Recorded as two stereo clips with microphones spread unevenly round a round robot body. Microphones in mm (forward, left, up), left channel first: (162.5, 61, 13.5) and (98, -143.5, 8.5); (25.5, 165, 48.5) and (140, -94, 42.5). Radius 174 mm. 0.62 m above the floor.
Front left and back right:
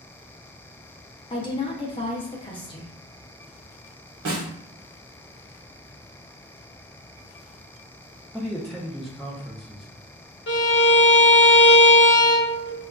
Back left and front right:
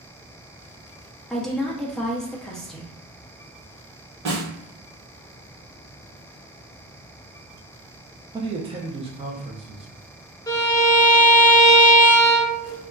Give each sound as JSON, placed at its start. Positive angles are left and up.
{"t": 1.3, "sound": "a woman speaking", "azimuth_deg": 25, "distance_m": 0.6}
{"t": 4.2, "sound": "a snare drum", "azimuth_deg": -110, "distance_m": 1.0}
{"t": 8.3, "sound": "a man speaking", "azimuth_deg": -20, "distance_m": 0.6}
{"t": 10.5, "sound": "a violin", "azimuth_deg": 35, "distance_m": 0.6}